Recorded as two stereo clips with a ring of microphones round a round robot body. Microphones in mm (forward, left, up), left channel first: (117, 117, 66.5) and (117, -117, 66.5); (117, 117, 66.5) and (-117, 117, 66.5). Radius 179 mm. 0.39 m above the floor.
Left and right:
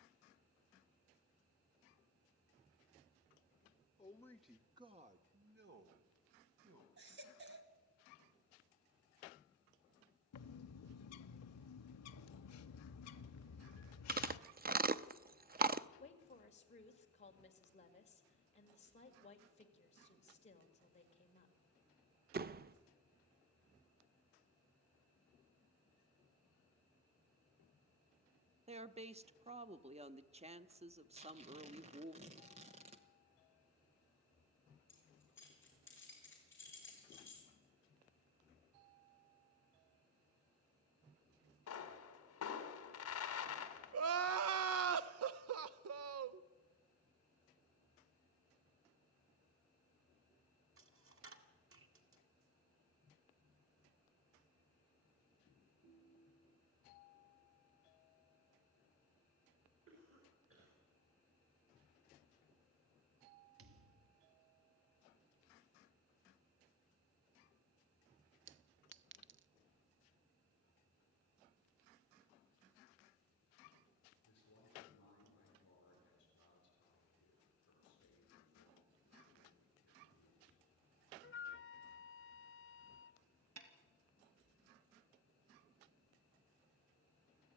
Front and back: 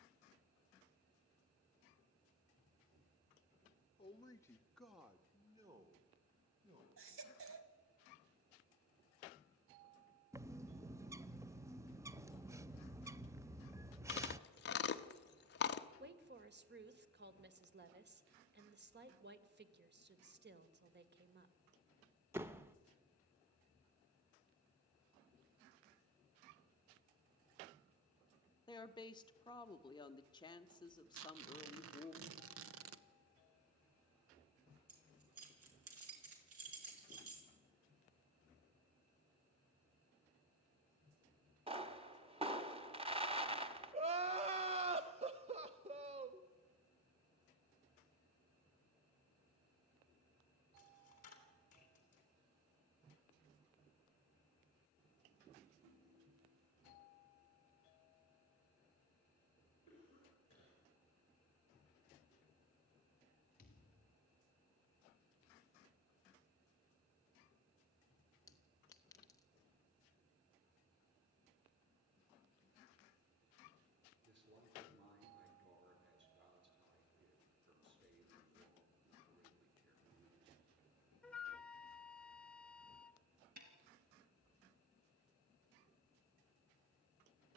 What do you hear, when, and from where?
4.0 s a man speaking: 45° left, 1.1 m; by 6.9 s 110° right, 2.5 m
7.0 s a baby crying: 140° right, 1.3 m
10.3 s a bird: 100° left, 0.6 m
14.1 s chewing: 40° right, 0.8 m
16.0 s a woman speaking: 150° left, 1.8 m
22.3 s a door slam: 105° right, 0.5 m
28.7 s a woman speaking: 55° right, 1.0 m
31.1 s tearing paper: 155° right, 0.7 m
34.9 s keys jangling: 170° left, 5 m
41.7 s a pop: 115° left, 1.8 m
43.9 s crying: 110° right, 0.5 m
50.8 s a dropped coin: 65° right, 2.5 m
55.8 s a ringtone: 145° right, 9 m
59.9 s a cough: 70° right, 5 m
63.6 s a thud: 65° right, 1.3 m
68.5 s a clink: 75° right, 0.7 m
74.2 s a man speaking: 140° left, 10 m
81.2 s a flute: 85° left, 1.1 m
83.6 s a snare drum: 120° right, 2 m